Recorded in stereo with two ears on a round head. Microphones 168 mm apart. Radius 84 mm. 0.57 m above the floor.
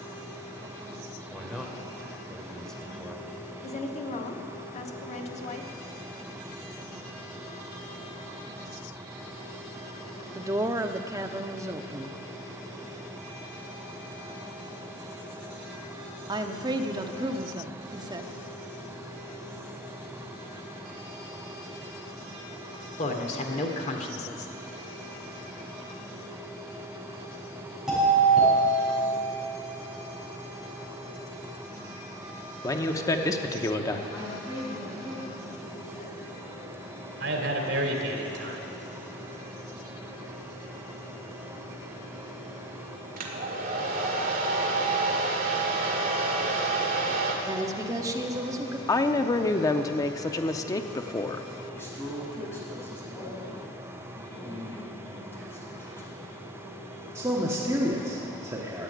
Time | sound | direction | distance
1.3 | a man speaking | 5° left (ahead or behind) | 1.7 m
3.6 | a woman speaking | 40° left (ahead or behind) | 1.2 m
10.3 | a woman speaking | 15° right (ahead or behind) | 0.7 m
16.3 | a woman speaking | 25° right (ahead or behind) | 0.8 m
23.0 | a woman speaking | 40° left (ahead or behind) | 1.8 m
27.9 | a doorbell | 5° right (ahead or behind) | 7 m
32.6 | a man speaking | 20° left (ahead or behind) | 0.9 m
34.1 | a woman speaking | 25° left (ahead or behind) | 5.5 m
37.2 | a man speaking | 70° right (ahead or behind) | 2.5 m
43.2 | a hair dryer | 50° right (ahead or behind) | 2.0 m
47.5 | a woman speaking | 20° right (ahead or behind) | 1.1 m
48.9 | a woman speaking | 20° left (ahead or behind) | 0.6 m
51.7 | a man speaking | 15° left (ahead or behind) | 5 m
57.1 | a man speaking | 15° right (ahead or behind) | 1.3 m